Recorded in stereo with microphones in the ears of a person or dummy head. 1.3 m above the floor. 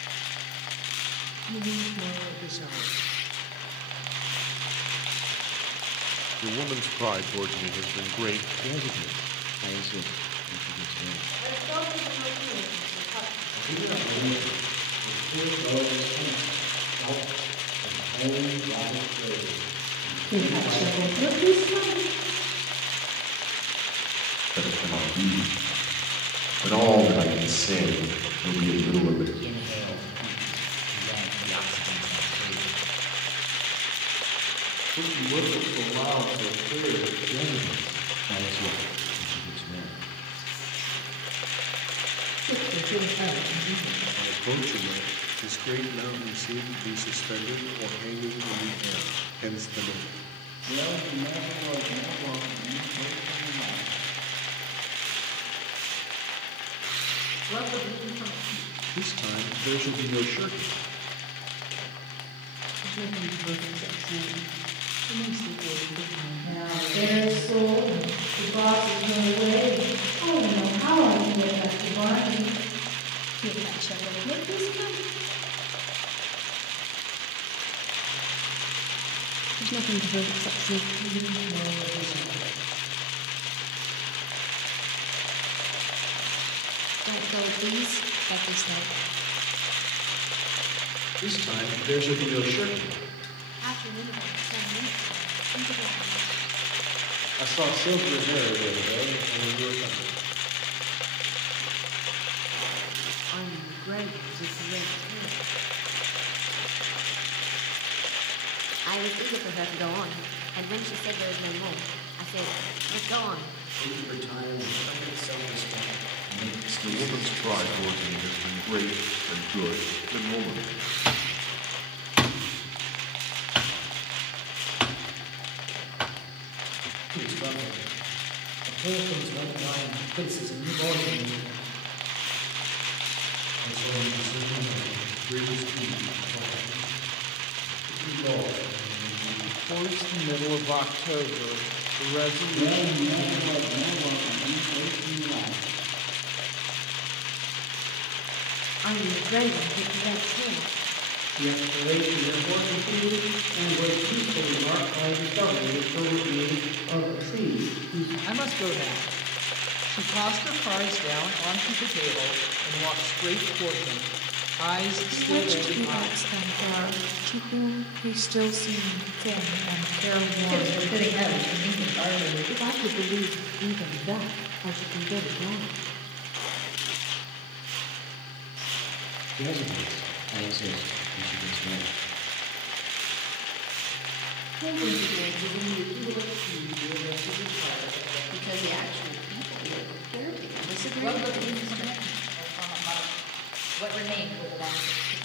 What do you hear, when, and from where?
1.4 s a man speaking: 40° right (ahead or behind), 1.8 m
6.4 s a man speaking: 15° right (ahead or behind), 0.7 m
8.6 s a man speaking: 40° left (ahead or behind), 0.6 m
11.4 s a woman speaking: 25° right (ahead or behind), 5.5 m
13.5 s a man speaking: 80° right, 5 m
20.3 s a woman speaking: 25° right (ahead or behind), 2.5 m
24.6 s a man speaking: centre (ahead or behind), 4.5 m
29.3 s a man speaking: 70° right (ahead or behind), 3 m
35.0 s a man speaking: 35° right (ahead or behind), 4 m
37.3 s a man speaking: 35° left (ahead or behind), 2 m
42.5 s a woman speaking: 85° right, 1.5 m
44.2 s a man speaking: 45° right (ahead or behind), 1.1 m
50.7 s a man speaking: 40° right (ahead or behind), 2 m
57.5 s a woman speaking: 20° left (ahead or behind), 2.5 m
59.0 s a man speaking: 45° right (ahead or behind), 0.9 m
62.8 s a woman speaking: 5° right (ahead or behind), 5 m
66.4 s a woman speaking: 85° right, 6 m
73.4 s a woman speaking: 25° left (ahead or behind), 2.0 m
79.6 s a woman speaking: 20° left (ahead or behind), 0.9 m
80.9 s a man speaking: 55° right (ahead or behind), 5 m
87.0 s a woman speaking: 85° right, 1.3 m
91.2 s a man speaking: 5° left (ahead or behind), 3.5 m
93.6 s a woman speaking: 60° right (ahead or behind), 1.9 m
97.4 s a man speaking: 30° right (ahead or behind), 3 m
103.3 s a woman speaking: 50° right (ahead or behind), 1.3 m
108.8 s a woman speaking: 65° right (ahead or behind), 0.8 m
113.8 s a man speaking: 70° right (ahead or behind), 6.5 m
116.8 s a man speaking: 25° right (ahead or behind), 1.7 m
121.0 s an alarm clock: 10° right (ahead or behind), 0.6 m
127.1 s a man speaking: 35° right (ahead or behind), 5.5 m
133.6 s a man speaking: 70° right (ahead or behind), 6.5 m
139.5 s a woman speaking: 30° left (ahead or behind), 1.1 m
142.5 s a man speaking: 50° right (ahead or behind), 3.5 m
148.8 s a woman speaking: 55° left (ahead or behind), 1.0 m
151.4 s a man speaking: 45° right (ahead or behind), 6 m
158.2 s a woman speaking: 5° left (ahead or behind), 1.5 m
165.1 s a woman speaking: 75° right (ahead or behind), 1.3 m
170.5 s a woman speaking: 5° right (ahead or behind), 7.5 m
172.5 s a woman speaking: 30° right (ahead or behind), 1.5 m
179.4 s a man speaking: 40° left (ahead or behind), 3 m
184.6 s a woman speaking: 35° right (ahead or behind), 3.5 m
185.9 s a woman speaking: 40° right (ahead or behind), 5.5 m
188.3 s a woman speaking: 40° right (ahead or behind), 2.5 m
191.0 s a woman speaking: 10° right (ahead or behind), 5.5 m